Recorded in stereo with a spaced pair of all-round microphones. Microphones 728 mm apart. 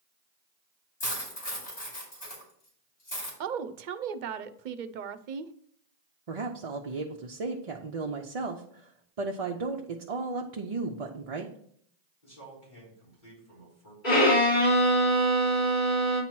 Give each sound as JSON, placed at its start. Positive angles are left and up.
{"t": 1.0, "sound": "cutlery clinking", "side_deg": 60, "distance_m": 2.5}
{"t": 3.4, "sound": "a woman speaking", "side_deg": -75, "distance_m": 0.7}
{"t": 6.3, "sound": "a woman speaking", "side_deg": -50, "distance_m": 0.8}
{"t": 12.2, "sound": "a man speaking", "side_deg": 80, "distance_m": 4.5}
{"t": 14.0, "sound": "a violin", "side_deg": 85, "distance_m": 5.0}